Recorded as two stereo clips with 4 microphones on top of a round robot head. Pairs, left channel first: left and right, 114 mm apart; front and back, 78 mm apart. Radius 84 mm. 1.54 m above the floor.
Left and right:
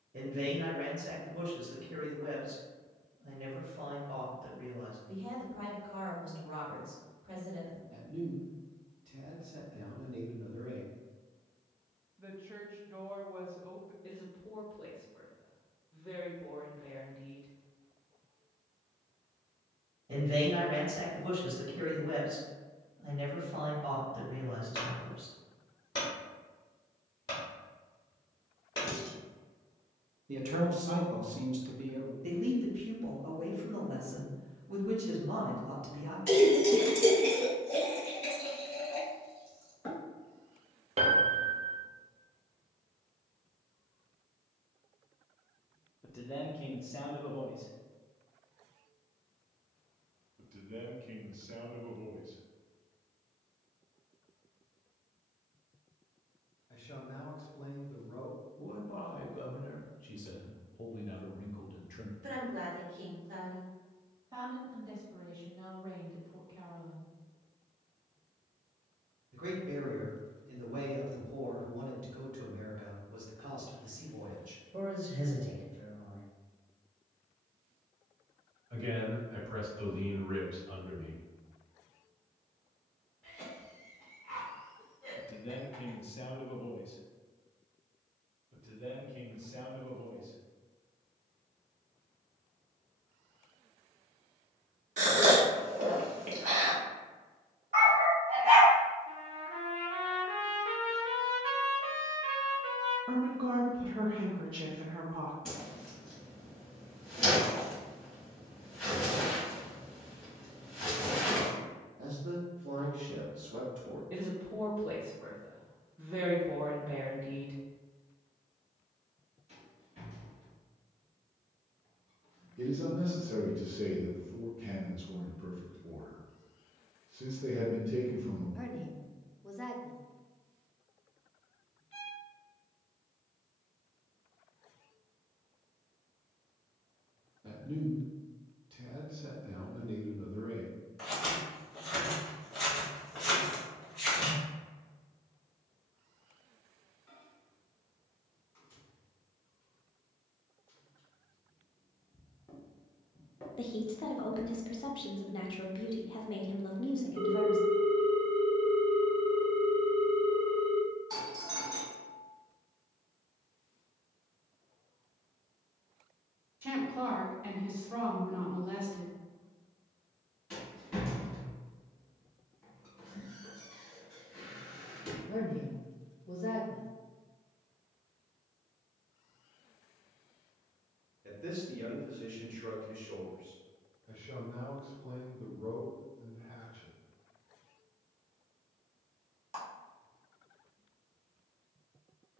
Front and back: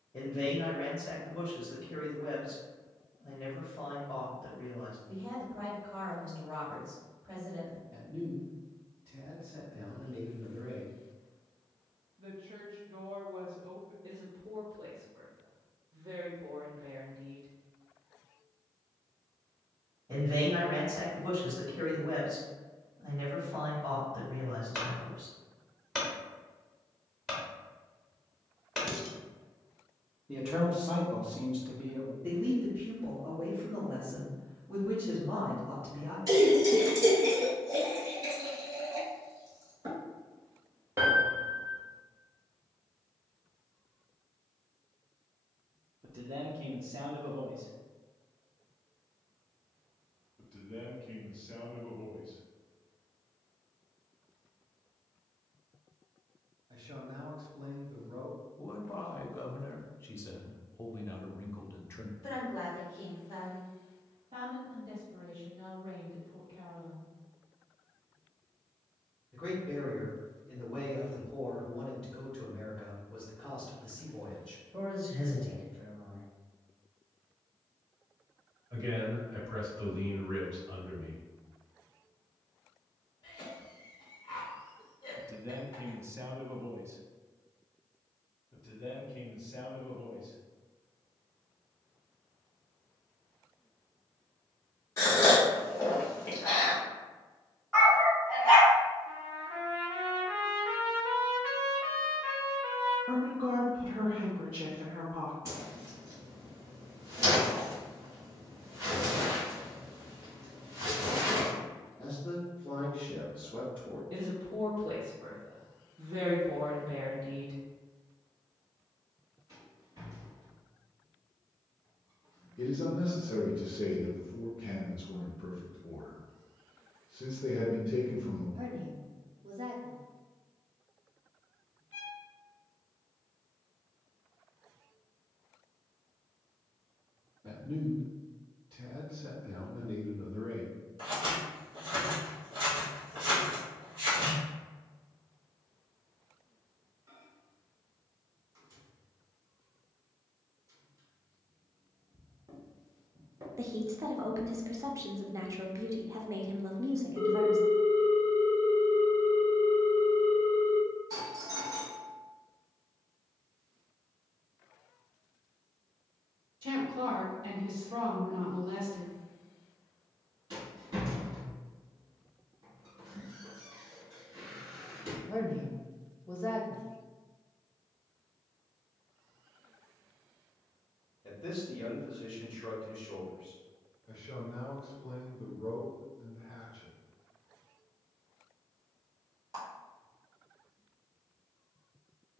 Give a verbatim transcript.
In vain I ransack the bushes that carry the webs. I never find aught that realizes We them. had the private car of Mister Roberts, president of At noon, Tad sat down and ate another egg. The church door was open. It is a poor place, Bertha. Very poor and bare indeed. In vain I ransack the bushes that carry the webs. I never find aught that realizes my hopes. The eternal cycle seems to be a... They lead the pupil away from the lesson with which his mind ought to be occupied. But to them came the sound of a voice. But to them came the sound of a voice. I shall now explain the road. Goodbye, Governor, she said, holding out a wrinkled and trim. But I'm glad they came, Thug. Famine and desperation now reigned at Fort Caroline. The great barrier in the way of the poor who wanted to go to America was the cost of the sea voyage. Torres hesitated for a moment. Again, I pressed the lean ribs under me. But to them came the sound of a voice. But to them came the sound of a voice. Ermengarde put her handkerchief in her pocket. As the flying ship swept toward... It is a poor place, Bertha. Very poor and bare indeed. It is unnecessary to say that the four cannons were in perfect order, since they had been taken from the... Pardon him. Was that... At noon, Tad sat down and ate another egg. The heats that have opened his perceptions of natural beauty have made him love music and verse. Champ Clark and his throng were not molested. Pardon him. Was that... At this, the young physician shrugged his shoulders. I shall now explain the road and hatchet.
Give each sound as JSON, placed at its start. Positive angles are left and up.
{"t": 0.1, "sound": "a man speaking", "azimuth_deg": -65, "distance_m": 1.1}
{"t": 5.1, "sound": "a woman speaking", "azimuth_deg": -130, "distance_m": 1.9}
{"t": 7.9, "sound": "a man speaking", "azimuth_deg": -115, "distance_m": 1.5}
{"t": 12.2, "sound": "a woman speaking", "azimuth_deg": -160, "distance_m": 0.7}
{"t": 14.0, "sound": "a woman speaking", "azimuth_deg": 165, "distance_m": 0.8}
{"t": 20.1, "sound": "a man speaking", "azimuth_deg": -130, "distance_m": 2.0}
{"t": 24.8, "sound": "a clunk", "azimuth_deg": 80, "distance_m": 1.0}
{"t": 28.9, "sound": "dishes clattering", "azimuth_deg": 85, "distance_m": 0.8}
{"t": 30.3, "sound": "a man speaking", "azimuth_deg": -95, "distance_m": 0.7}
{"t": 32.2, "sound": "a man speaking", "azimuth_deg": -105, "distance_m": 0.9}
{"t": 36.3, "sound": "a splash", "azimuth_deg": 170, "distance_m": 1.7}
{"t": 41.0, "sound": "a piano", "azimuth_deg": -120, "distance_m": 0.7}
{"t": 46.0, "sound": "a man speaking", "azimuth_deg": 160, "distance_m": 0.5}
{"t": 50.4, "sound": "a man speaking", "azimuth_deg": -85, "distance_m": 0.8}
{"t": 56.7, "sound": "a man speaking", "azimuth_deg": 155, "distance_m": 0.9}
{"t": 58.6, "sound": "a man speaking", "azimuth_deg": 55, "distance_m": 0.6}
{"t": 62.2, "sound": "a woman speaking", "azimuth_deg": -65, "distance_m": 1.1}
{"t": 64.3, "sound": "a woman speaking", "azimuth_deg": -145, "distance_m": 1.7}
{"t": 69.3, "sound": "a man speaking", "azimuth_deg": -90, "distance_m": 1.1}
{"t": 74.7, "sound": "a man speaking", "azimuth_deg": -100, "distance_m": 1.3}
{"t": 78.7, "sound": "a man speaking", "azimuth_deg": -130, "distance_m": 1.9}
{"t": 83.2, "sound": "a cough", "azimuth_deg": 0, "distance_m": 0.5}
{"t": 85.2, "sound": "a man speaking", "azimuth_deg": 125, "distance_m": 0.7}
{"t": 88.5, "sound": "a man speaking", "azimuth_deg": -50, "distance_m": 1.0}
{"t": 95.0, "sound": "a gasp", "azimuth_deg": -65, "distance_m": 0.8}
{"t": 97.7, "sound": "a dog barking", "azimuth_deg": -95, "distance_m": 1.7}
{"t": 99.1, "sound": "a trumpet", "azimuth_deg": -100, "distance_m": 0.9}
{"t": 103.1, "sound": "a woman speaking", "azimuth_deg": -140, "distance_m": 0.5}
{"t": 105.5, "sound": "a whoosh", "azimuth_deg": 170, "distance_m": 1.6}
{"t": 112.0, "sound": "a man speaking", "azimuth_deg": -75, "distance_m": 0.7}
{"t": 114.1, "sound": "a woman speaking", "azimuth_deg": -165, "distance_m": 1.1}
{"t": 119.5, "sound": "a rattle", "azimuth_deg": -120, "distance_m": 1.6}
{"t": 122.6, "sound": "a man speaking", "azimuth_deg": -50, "distance_m": 0.6}
{"t": 128.6, "sound": "a woman speaking", "azimuth_deg": 180, "distance_m": 0.7}
{"t": 131.9, "sound": "a violin", "azimuth_deg": -120, "distance_m": 1.3}
{"t": 137.4, "sound": "a man speaking", "azimuth_deg": -140, "distance_m": 1.3}
{"t": 141.0, "sound": "scissors", "azimuth_deg": 175, "distance_m": 1.3}
{"t": 147.1, "sound": "a microwave", "azimuth_deg": 155, "distance_m": 0.8}
{"t": 153.6, "sound": "a woman speaking", "azimuth_deg": 135, "distance_m": 0.5}
{"t": 157.2, "sound": "a ringtone", "azimuth_deg": -85, "distance_m": 1.0}
{"t": 161.1, "sound": "a doorbell", "azimuth_deg": -145, "distance_m": 0.9}
{"t": 166.6, "sound": "a woman speaking", "azimuth_deg": -165, "distance_m": 1.3}
{"t": 170.5, "sound": "a rattle", "azimuth_deg": 175, "distance_m": 1.5}
{"t": 175.3, "sound": "a woman speaking", "azimuth_deg": 65, "distance_m": 0.7}
{"t": 181.2, "sound": "a man speaking", "azimuth_deg": -60, "distance_m": 1.0}
{"t": 184.1, "sound": "a man speaking", "azimuth_deg": -50, "distance_m": 1.2}
{"t": 189.5, "sound": "a clap", "azimuth_deg": -120, "distance_m": 1.5}